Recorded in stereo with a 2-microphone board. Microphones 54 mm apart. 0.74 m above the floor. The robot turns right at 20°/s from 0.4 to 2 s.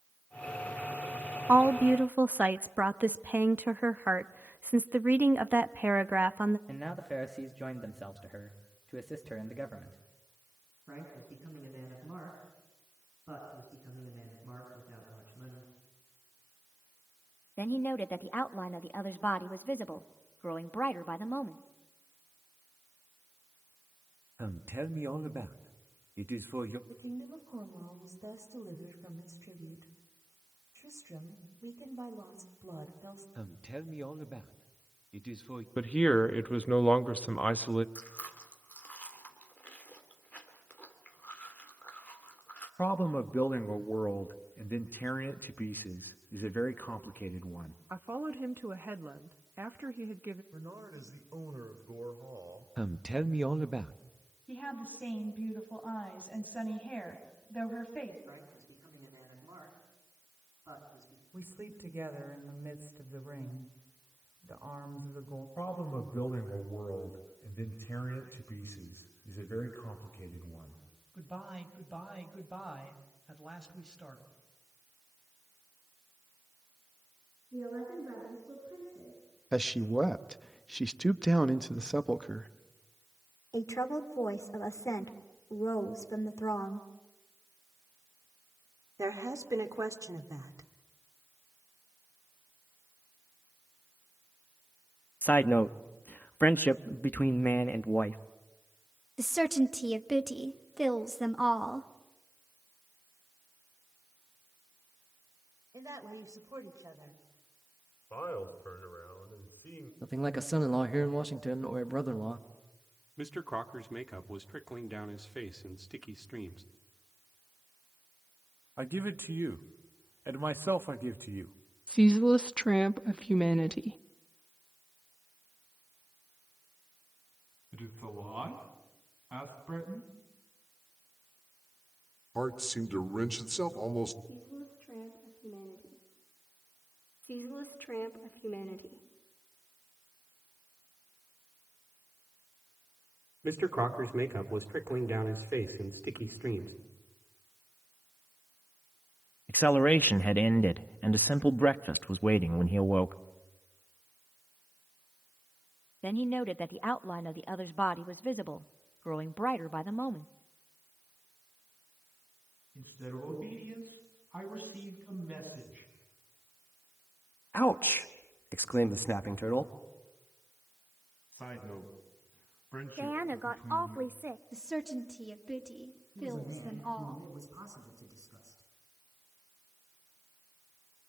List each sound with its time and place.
1.5 s a woman speaking: 30° right (ahead or behind), 0.7 m
6.7 s a man speaking: 5° left (ahead or behind), 1.4 m
10.9 s a man speaking: 30° right (ahead or behind), 7 m
17.6 s a woman speaking: 30° left (ahead or behind), 1.1 m
24.4 s a man speaking: 40° right (ahead or behind), 1.3 m
26.9 s a woman speaking: 70° right (ahead or behind), 3 m
33.4 s a man speaking: 15° right (ahead or behind), 1.4 m
35.8 s a man speaking: 25° left (ahead or behind), 0.9 m
38.0 s chewing: 25° left (ahead or behind), 2.5 m
42.8 s a man speaking: 35° left (ahead or behind), 1.0 m
47.9 s a woman speaking: 40° right (ahead or behind), 0.9 m
50.5 s a man speaking: 75° right (ahead or behind), 2.5 m
52.8 s a man speaking: 15° right (ahead or behind), 0.7 m
54.5 s a woman speaking: 20° left (ahead or behind), 4.5 m
58.3 s a man speaking: 80° right, 8.5 m
61.3 s a woman speaking: 45° right (ahead or behind), 2.5 m
65.6 s a man speaking: 45° left (ahead or behind), 3 m
71.1 s a man speaking: 15° right (ahead or behind), 4 m
77.5 s a woman speaking: 55° right (ahead or behind), 8.5 m
79.5 s a man speaking: 15° left (ahead or behind), 0.9 m
83.5 s a woman speaking: 70° left (ahead or behind), 2 m
89.0 s a woman speaking: 70° right (ahead or behind), 2 m
95.2 s a man speaking: 30° left (ahead or behind), 0.8 m
99.2 s a woman speaking: centre (ahead or behind), 1.1 m
105.7 s a woman speaking: 80° right, 3.5 m
108.1 s a man speaking: 45° left (ahead or behind), 3.5 m
110.0 s a man speaking: centre (ahead or behind), 1.0 m
113.2 s a man speaking: centre (ahead or behind), 1.6 m
118.8 s a man speaking: 45° right (ahead or behind), 1.0 m
121.9 s a woman speaking: 20° left (ahead or behind), 0.6 m
127.7 s a man speaking: 25° right (ahead or behind), 5 m
132.3 s a man speaking: 10° right (ahead or behind), 1.7 m
134.2 s a woman speaking: 25° left (ahead or behind), 2.5 m
137.2 s a woman speaking: 35° left (ahead or behind), 2.0 m
143.4 s a man speaking: 45° right (ahead or behind), 2.5 m
149.5 s a man speaking: 30° left (ahead or behind), 0.7 m
156.0 s a woman speaking: 25° left (ahead or behind), 0.5 m
162.8 s a man speaking: 25° right (ahead or behind), 8 m
167.5 s a man speaking: 40° left (ahead or behind), 1.1 m
171.3 s a man speaking: 25° left (ahead or behind), 5 m
173.0 s a woman speaking: 35° right (ahead or behind), 0.9 m
174.5 s a woman speaking: 10° right (ahead or behind), 1.8 m
176.2 s a man speaking: 85° right, 9 m